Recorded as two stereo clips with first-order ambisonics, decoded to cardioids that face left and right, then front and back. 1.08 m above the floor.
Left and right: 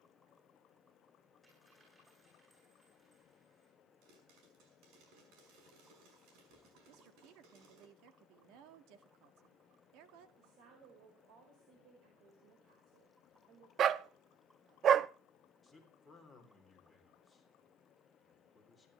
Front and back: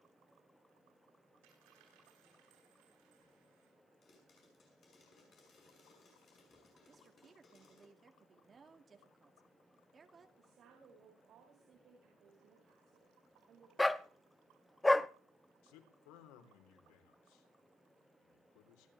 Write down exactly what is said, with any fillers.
Mister Peterkin believed there could be no difficulty. There was the sound awoke all the sleeping echoes in the castle. And with sit firm when you dance. Put his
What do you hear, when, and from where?
1.4 s a dropped coin: 175° right, 9.5 m
4.0 s a pop: 65° right, 6.5 m
6.9 s a woman speaking: 110° right, 2 m
10.4 s a woman speaking: 125° right, 5 m
13.8 s a dog barking: 80° right, 0.5 m
15.6 s a man speaking: 5° left, 3.5 m